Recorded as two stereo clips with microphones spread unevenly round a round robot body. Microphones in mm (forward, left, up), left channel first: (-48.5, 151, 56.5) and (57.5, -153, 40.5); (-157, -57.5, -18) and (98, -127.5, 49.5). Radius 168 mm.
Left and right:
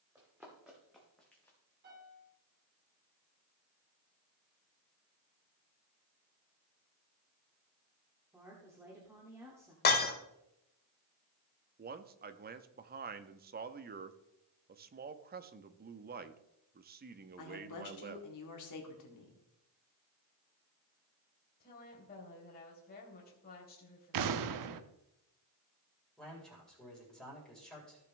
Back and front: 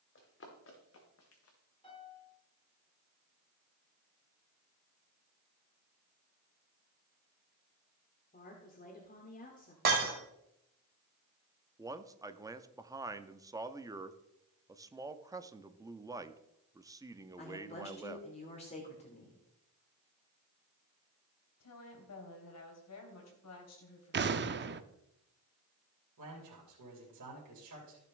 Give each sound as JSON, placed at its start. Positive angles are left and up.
{"t": 0.1, "sound": "running footsteps", "azimuth_deg": -155, "distance_m": 4.5}
{"t": 1.8, "sound": "a piano", "azimuth_deg": -125, "distance_m": 6.5}
{"t": 8.3, "sound": "a woman speaking", "azimuth_deg": -150, "distance_m": 1.6}
{"t": 9.8, "sound": "breaking glass", "azimuth_deg": 50, "distance_m": 1.3}
{"t": 11.8, "sound": "a man speaking", "azimuth_deg": -105, "distance_m": 0.7}
{"t": 17.4, "sound": "a woman speaking", "azimuth_deg": 110, "distance_m": 2.0}
{"t": 21.6, "sound": "a woman speaking", "azimuth_deg": 170, "distance_m": 3.0}
{"t": 24.1, "sound": "an explosion", "azimuth_deg": -70, "distance_m": 0.7}
{"t": 26.2, "sound": "a man speaking", "azimuth_deg": 20, "distance_m": 3.5}